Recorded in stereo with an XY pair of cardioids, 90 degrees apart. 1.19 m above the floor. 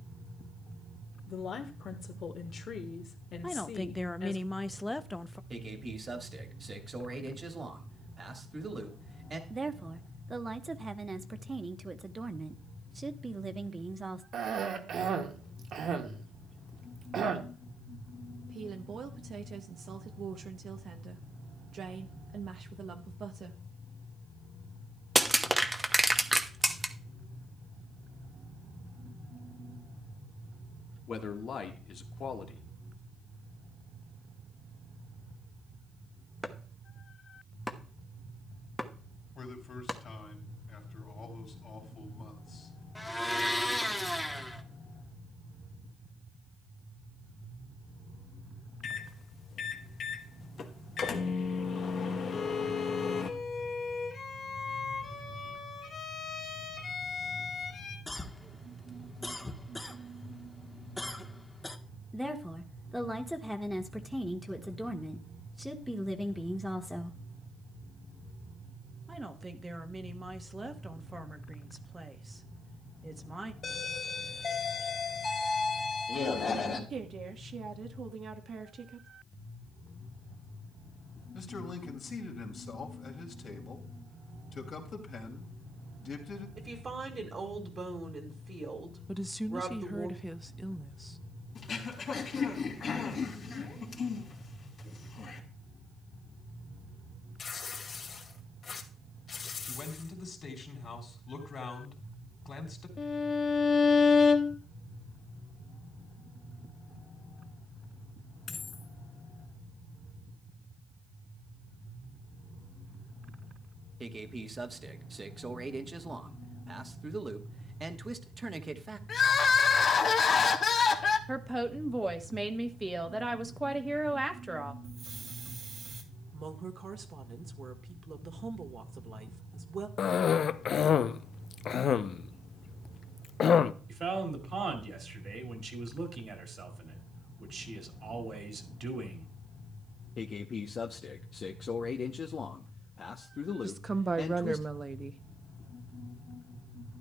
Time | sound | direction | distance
1.3 | a woman speaking | 65° left | 1.5 m
3.4 | a woman speaking | 15° left | 0.6 m
5.5 | a man speaking | 35° right | 1.9 m
9.5 | a woman speaking | 30° right | 1.0 m
14.3 | a cough | 70° right | 1.6 m
18.5 | a woman speaking | 60° right | 0.8 m
25.1 | crushing | 10° right | 1.0 m
31.1 | a man speaking | 60° left | 1.5 m
36.4 | chopping | 5° left | 1.0 m
39.4 | a man speaking | 50° left | 3 m
43.0 | a blender | 5° left | 1.5 m
48.8 | a microwave | 65° left | 1.0 m
52.3 | a violin | 55° left | 3 m
58.1 | a cough | 20° left | 1.2 m
62.1 | a woman speaking | straight ahead | 1.3 m
69.1 | a woman speaking | 20° right | 1.1 m
73.6 | a doorbell | 55° left | 2.5 m
76.9 | a woman speaking | 55° right | 1.4 m
81.3 | a man speaking | 60° left | 2.5 m
86.6 | a woman speaking | 40° right | 1.9 m
89.1 | a woman speaking | straight ahead | 0.6 m
91.5 | throat clearing | 60° left | 2.5 m
97.4 | tearing paper | 60° left | 2 m
99.7 | a man speaking | 50° left | 3 m
103.0 | a violin | 45° left | 0.9 m
108.5 | a dropped coin | 60° left | 3 m
114.0 | a man speaking | 25° right | 1.2 m
119.1 | crying | 55° left | 1.3 m
121.3 | a woman speaking | 15° right | 1.1 m
124.8 | a hiss | 65° right | 2.0 m
126.3 | a woman speaking | 50° right | 1.5 m
130.0 | a cough | 60° left | 0.5 m
133.9 | a man speaking | 55° right | 2.5 m
140.2 | a man speaking | 55° left | 0.8 m
143.6 | a woman speaking | 30° right | 0.5 m